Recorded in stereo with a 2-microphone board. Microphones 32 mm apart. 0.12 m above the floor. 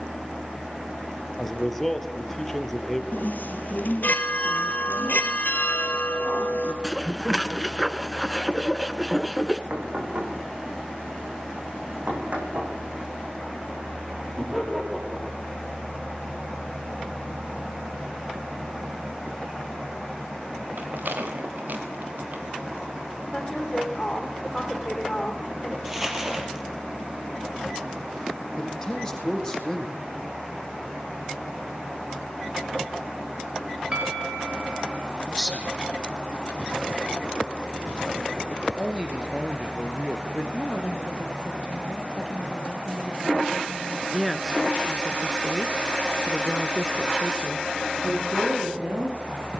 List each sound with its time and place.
1.4 s a man speaking: 10° left (ahead or behind), 3 m
3.1 s a chime: 65° left (ahead or behind), 2 m
6.8 s dishes clattering: 15° right (ahead or behind), 1.0 m
9.7 s knocking: 50° right (ahead or behind), 7 m
14.4 s laughter: 10° right (ahead or behind), 8 m
20.8 s a rattle: 65° right (ahead or behind), 2.5 m
23.3 s a woman speaking: 20° left (ahead or behind), 9 m
25.9 s crumpling: 10° right (ahead or behind), 3.5 m
28.6 s a man speaking: 20° left (ahead or behind), 5 m
33.9 s a bell: 30° right (ahead or behind), 4.5 m
35.3 s a man speaking: 20° left (ahead or behind), 5.5 m
38.8 s a man speaking: 30° right (ahead or behind), 3 m
40.5 s a woman speaking: 35° right (ahead or behind), 4.5 m
44.1 s a woman speaking: 20° right (ahead or behind), 1.1 m
48.0 s a woman speaking: 80° right, 9.5 m